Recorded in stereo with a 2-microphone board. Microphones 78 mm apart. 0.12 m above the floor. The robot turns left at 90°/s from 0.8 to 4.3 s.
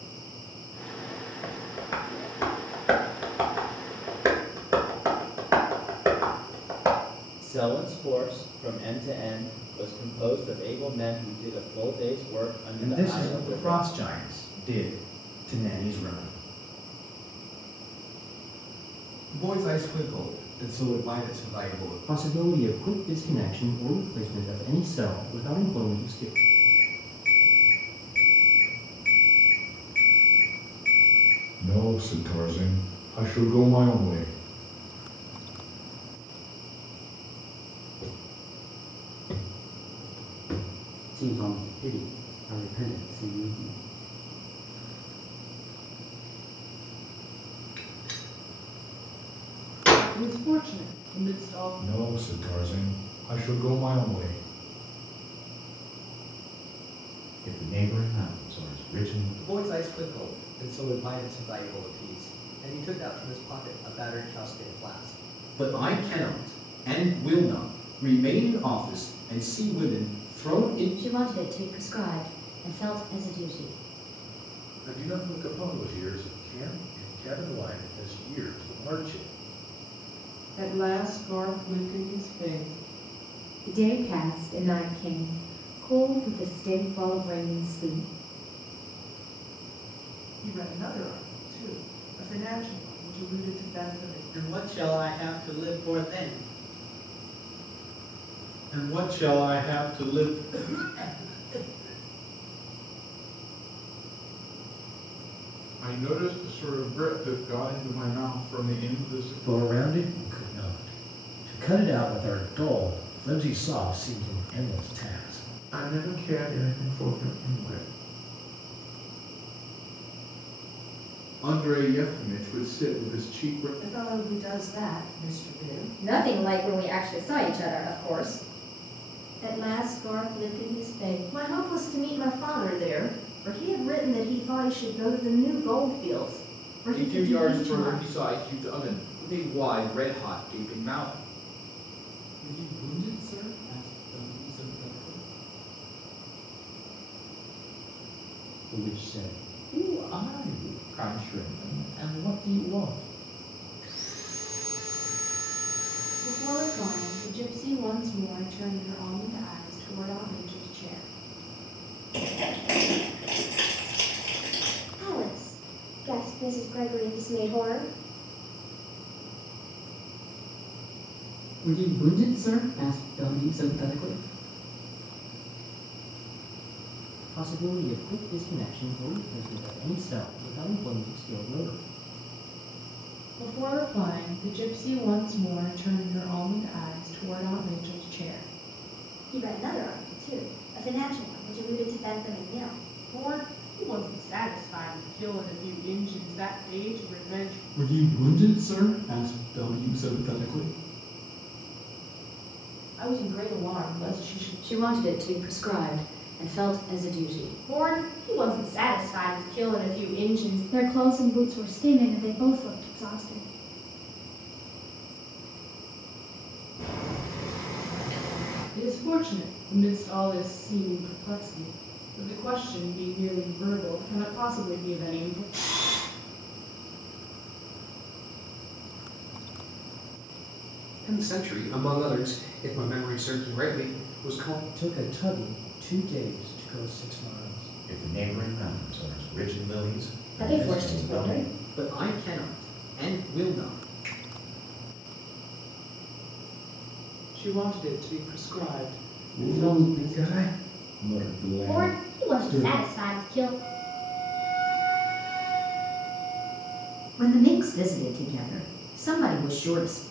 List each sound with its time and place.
1.4 s tapping: 25° left (ahead or behind), 0.5 m; by 7.0 s 40° right (ahead or behind), 0.5 m
7.4 s a man speaking: 5° left (ahead or behind), 1.4 m
12.8 s a man speaking: 10° left (ahead or behind), 1.0 m
19.3 s a man speaking: 25° left (ahead or behind), 2.0 m
22.1 s a man speaking: 20° left (ahead or behind), 1.2 m
26.4 s an alarm clock: 15° left (ahead or behind), 0.8 m
31.6 s a man speaking: 30° left (ahead or behind), 1.8 m
38.0 s footsteps: 45° left (ahead or behind), 0.8 m; by 40.7 s 25° left (ahead or behind), 0.9 m
41.1 s a man speaking: 20° right (ahead or behind), 1.1 m
47.8 s a gunshot: 15° left (ahead or behind), 0.7 m
50.1 s a woman speaking: 20° right (ahead or behind), 1.3 m
51.8 s a man speaking: 10° left (ahead or behind), 1.8 m
57.4 s a man speaking: 45° left (ahead or behind), 1.8 m
59.4 s a man speaking: centre (ahead or behind), 1.1 m
65.6 s a man speaking: 30° left (ahead or behind), 1.4 m
71.0 s a woman speaking: 40° left (ahead or behind), 1.5 m
74.8 s a man speaking: 20° right (ahead or behind), 1.8 m
80.6 s a woman speaking: 15° right (ahead or behind), 1.5 m
83.7 s a woman speaking: 15° right (ahead or behind), 1.1 m
90.4 s a woman speaking: 5° left (ahead or behind), 1.1 m
94.3 s a man speaking: 20° right (ahead or behind), 1.5 m
98.7 s a man speaking: 15° left (ahead or behind), 1.5 m
100.5 s a cough: 20° left (ahead or behind), 1.5 m
105.8 s a man speaking: 15° left (ahead or behind), 1.5 m
109.5 s a man speaking: 20° left (ahead or behind), 1.1 m
115.7 s a man speaking: 10° right (ahead or behind), 1.2 m
121.4 s a man speaking: 35° left (ahead or behind), 1.8 m
123.8 s a woman speaking: 40° left (ahead or behind), 1.7 m
126.0 s a woman speaking: 25° left (ahead or behind), 1.5 m
129.4 s a woman speaking: 10° left (ahead or behind), 1.7 m
131.3 s a woman speaking: centre (ahead or behind), 1.2 m
136.9 s a man speaking: 20° left (ahead or behind), 1.2 m
142.4 s a man speaking: 35° left (ahead or behind), 1.9 m
148.7 s a man speaking: 25° left (ahead or behind), 1.3 m
153.8 s sawing: 55° left (ahead or behind), 0.6 m
156.2 s a woman speaking: 20° left (ahead or behind), 1.9 m
162.1 s crushing: 30° left (ahead or behind), 1.5 m
165.0 s a woman speaking: 20° left (ahead or behind), 1.3 m
171.6 s a man speaking: 45° left (ahead or behind), 1.5 m
177.3 s a man speaking: 20° left (ahead or behind), 1.2 m
183.4 s a woman speaking: 30° left (ahead or behind), 1.1 m
189.3 s a woman speaking: 40° left (ahead or behind), 1.7 m
193.1 s a woman speaking: 30° left (ahead or behind), 1.4 m
197.8 s a man speaking: 25° left (ahead or behind), 1.4 m
203.0 s a woman speaking: 20° left (ahead or behind), 2.0 m
204.6 s a woman speaking: 10° right (ahead or behind), 1.1 m
207.7 s a woman speaking: centre (ahead or behind), 1.6 m
210.7 s a woman speaking: 20° right (ahead or behind), 1.3 m
216.8 s boiling: 35° left (ahead or behind), 0.9 m
218.8 s a woman speaking: 15° left (ahead or behind), 1.4 m
225.5 s a camera shutter: 35° left (ahead or behind), 1.8 m
231.0 s a man speaking: 5° right (ahead or behind), 1.1 m
234.7 s a man speaking: 20° left (ahead or behind), 1.1 m
237.9 s a man speaking: centre (ahead or behind), 1.7 m
240.4 s a woman speaking: 5° right (ahead or behind), 1.2 m
241.8 s a man speaking: 15° left (ahead or behind), 1.2 m
244.0 s a finger snap: 40° left (ahead or behind), 1.9 m
247.3 s a woman speaking: 10° right (ahead or behind), 1.1 m
249.4 s a man speaking: 15° left (ahead or behind), 1.5 m
251.7 s a woman speaking: 5° left (ahead or behind), 1.9 m
253.6 s a flute: 15° left (ahead or behind), 1.1 m
257.2 s a woman speaking: 35° left (ahead or behind), 1.3 m